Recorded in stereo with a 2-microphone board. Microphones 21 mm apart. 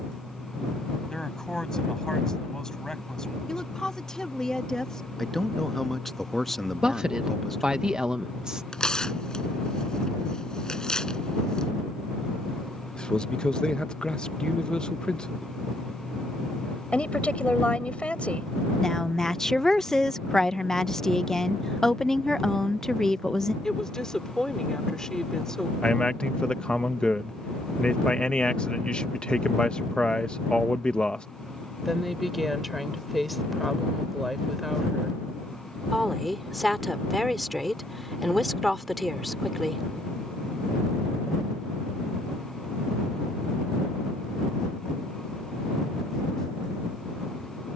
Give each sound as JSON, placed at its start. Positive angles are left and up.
{"t": 1.1, "sound": "a man speaking", "side_deg": 35}
{"t": 3.5, "sound": "a woman speaking", "side_deg": 35}
{"t": 5.2, "sound": "a man speaking", "side_deg": 20}
{"t": 6.8, "sound": "a woman speaking", "side_deg": -35}
{"t": 8.7, "sound": "tearing paper", "side_deg": 40}
{"t": 12.9, "sound": "a man speaking", "side_deg": 50}
{"t": 16.9, "sound": "a woman speaking", "side_deg": 75}
{"t": 18.8, "sound": "a woman speaking", "side_deg": 25}
{"t": 23.6, "sound": "a woman speaking", "side_deg": 25}
{"t": 25.8, "sound": "a man speaking", "side_deg": 60}
{"t": 31.9, "sound": "a woman speaking", "side_deg": 5}
{"t": 35.9, "sound": "a woman speaking", "side_deg": -5}